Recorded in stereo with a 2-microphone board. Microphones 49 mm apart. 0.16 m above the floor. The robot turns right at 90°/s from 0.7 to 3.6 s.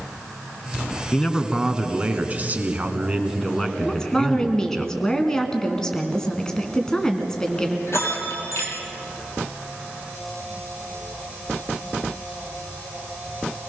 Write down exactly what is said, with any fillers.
He never bothered later to see how the men he'd elected What's had bothering me is where we ought to go to spend this unexpected time that's been given.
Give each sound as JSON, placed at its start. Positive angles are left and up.
{"t": 1.1, "sound": "a man speaking", "azimuth_deg": 150, "distance_m": 2.0}
{"t": 3.9, "sound": "a woman speaking", "side_deg": 15, "distance_m": 1.7}
{"t": 7.9, "sound": "a bell", "side_deg": 75, "distance_m": 4.5}